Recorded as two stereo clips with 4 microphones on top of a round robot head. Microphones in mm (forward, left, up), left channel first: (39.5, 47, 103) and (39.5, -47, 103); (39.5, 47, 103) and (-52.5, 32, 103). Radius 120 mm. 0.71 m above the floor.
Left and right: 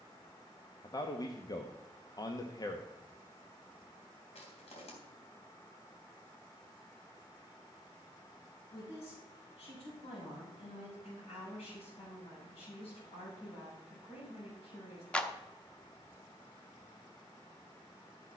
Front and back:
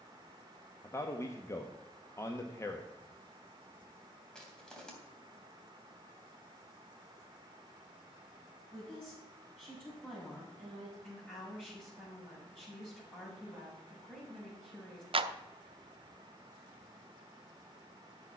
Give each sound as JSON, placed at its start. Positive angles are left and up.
{"t": 0.8, "sound": "a man speaking", "azimuth_deg": 60, "distance_m": 1.2}
{"t": 4.3, "sound": "crushing", "azimuth_deg": 90, "distance_m": 3.0}
{"t": 8.7, "sound": "a woman speaking", "azimuth_deg": 80, "distance_m": 5.5}
{"t": 11.0, "sound": "a woman speaking", "azimuth_deg": 85, "distance_m": 5.0}
{"t": 15.1, "sound": "a clap", "azimuth_deg": 170, "distance_m": 0.7}